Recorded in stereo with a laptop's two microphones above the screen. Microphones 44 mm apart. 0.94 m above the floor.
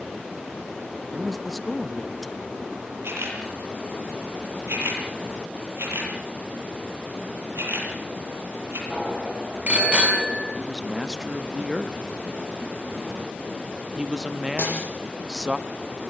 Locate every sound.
1.1 s a man speaking: centre (ahead or behind), 1.2 m
3.0 s a camera shutter: 85° right, 8 m
8.9 s a bicycle bell: 30° right (ahead or behind), 5 m
10.6 s a man speaking: 20° right (ahead or behind), 1.0 m
14.6 s breaking glass: 75° left (ahead or behind), 9 m